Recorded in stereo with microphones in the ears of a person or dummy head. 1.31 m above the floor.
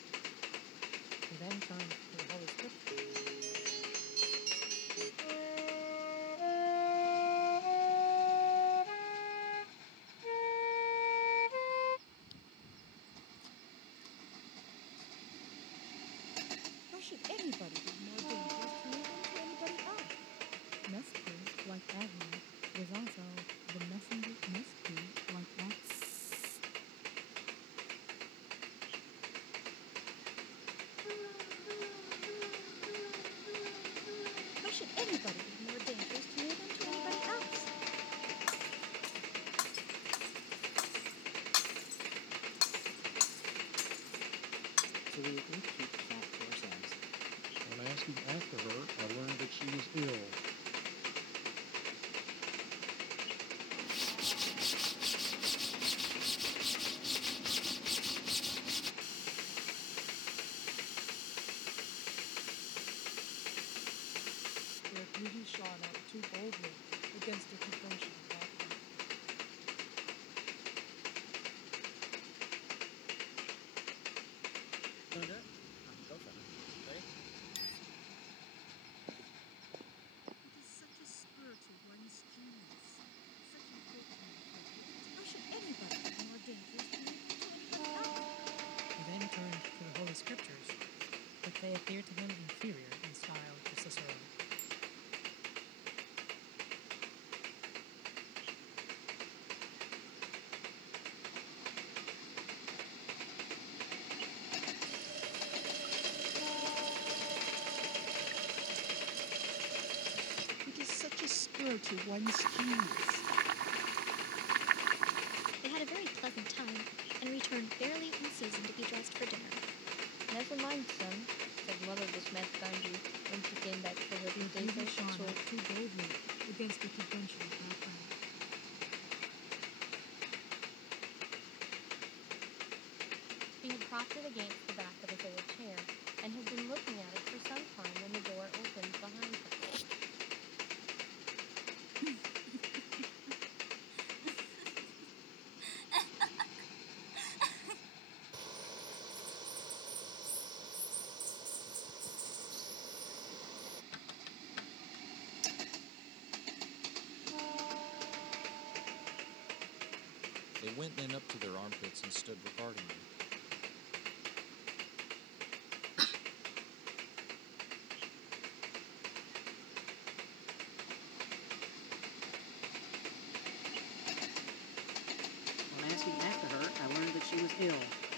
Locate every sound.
1.3 s a man speaking: 20° left (ahead or behind); by 2.8 s 35° left (ahead or behind)
2.9 s a guitar: 55° right (ahead or behind)
5.2 s a flute: 30° left (ahead or behind)
12.1 s chewing: 45° left (ahead or behind)
16.9 s a woman speaking: 30° right (ahead or behind)
20.9 s a woman speaking: 20° right (ahead or behind)
24.5 s a woman speaking: 25° right (ahead or behind)
25.8 s a hiss: 85° right
31.0 s an alarm: 20° left (ahead or behind)
34.6 s a woman speaking: 5° left (ahead or behind)
38.5 s breaking glass: 70° left (ahead or behind)
45.1 s a man speaking: 45° left (ahead or behind)
47.6 s a man speaking: 35° right (ahead or behind)
53.7 s a whoosh: 5° right (ahead or behind)
59.0 s a hiss: 45° left (ahead or behind)
64.9 s a woman speaking: 40° left (ahead or behind)
75.2 s a bicycle bell: 35° left (ahead or behind)
78.7 s footsteps: 45° right (ahead or behind)
80.4 s a woman speaking: 85° left
85.2 s a woman speaking: 75° left (ahead or behind)
89.0 s a man speaking: 65° right (ahead or behind)
94.6 s a bicycle bell: 55° right (ahead or behind)
104.9 s a running tap: 60° right (ahead or behind)
110.7 s a woman speaking: 40° right (ahead or behind)
112.3 s boiling: 60° right (ahead or behind)
115.6 s a woman speaking: 35° left (ahead or behind)
120.3 s a woman speaking: 5° right (ahead or behind)
124.3 s a woman speaking: 45° left (ahead or behind)
133.6 s a woman speaking: 10° right (ahead or behind)
139.6 s a squeak: 35° left (ahead or behind)
142.0 s a giggle: 55° right (ahead or behind)
148.3 s a bird: 30° right (ahead or behind)
153.9 s a squeak: 65° left (ahead or behind)
155.4 s a clink: 70° right (ahead or behind)
160.6 s a man speaking: 30° right (ahead or behind)
166.0 s a cough: 65° right (ahead or behind)
175.7 s a man speaking: 90° left